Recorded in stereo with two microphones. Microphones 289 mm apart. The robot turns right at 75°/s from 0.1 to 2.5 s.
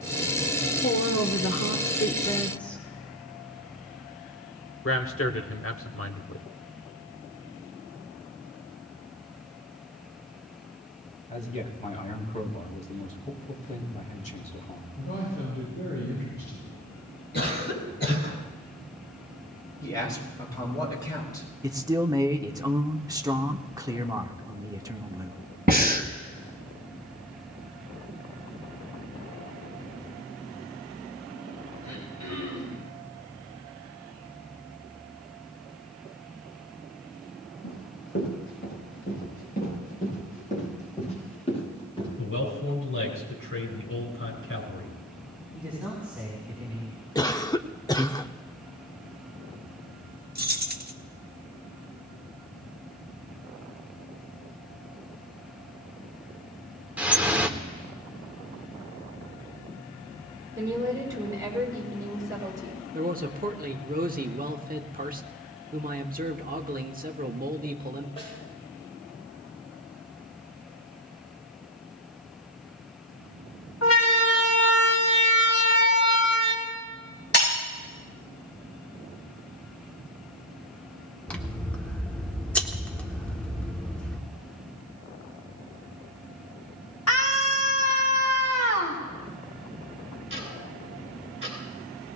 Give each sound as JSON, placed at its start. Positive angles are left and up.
{"t": 0.8, "sound": "a woman speaking", "azimuth_deg": 50, "distance_m": 1.1}
{"t": 4.8, "sound": "a man speaking", "side_deg": 50, "distance_m": 1.1}
{"t": 11.3, "sound": "a man speaking", "side_deg": 25, "distance_m": 2.5}
{"t": 15.0, "sound": "a man speaking", "side_deg": 40, "distance_m": 8.0}
{"t": 17.3, "sound": "a cough", "side_deg": 35, "distance_m": 6.0}
{"t": 19.8, "sound": "a man speaking", "side_deg": 10, "distance_m": 6.0}
{"t": 21.6, "sound": "a man speaking", "side_deg": -10, "distance_m": 0.8}
{"t": 25.7, "sound": "breathing", "side_deg": -30, "distance_m": 1.1}
{"t": 31.8, "sound": "throat clearing", "side_deg": 80, "distance_m": 8.0}
{"t": 37.6, "sound": "running footsteps", "side_deg": 45, "distance_m": 6.5}
{"t": 42.2, "sound": "a man speaking", "side_deg": 45, "distance_m": 5.0}
{"t": 45.5, "sound": "a man speaking", "side_deg": -5, "distance_m": 4.0}
{"t": 47.1, "sound": "a cough", "side_deg": 15, "distance_m": 0.7}
{"t": 50.4, "sound": "keys jangling", "side_deg": -30, "distance_m": 0.9}
{"t": 57.0, "sound": "dripping", "side_deg": -5, "distance_m": 1.0}
{"t": 60.6, "sound": "a woman speaking", "side_deg": -10, "distance_m": 6.0}
{"t": 62.9, "sound": "a man speaking", "side_deg": -30, "distance_m": 1.0}
{"t": 68.2, "sound": "a snare drum", "side_deg": 20, "distance_m": 9.0}
{"t": 73.8, "sound": "a siren", "side_deg": 60, "distance_m": 2.5}
{"t": 77.3, "sound": "breaking glass", "side_deg": 35, "distance_m": 6.5}
{"t": 81.3, "sound": "scissors", "side_deg": 5, "distance_m": 1.1}
{"t": 87.1, "sound": "a scream", "side_deg": 65, "distance_m": 2.5}
{"t": 90.3, "sound": "ticking", "side_deg": -20, "distance_m": 5.5}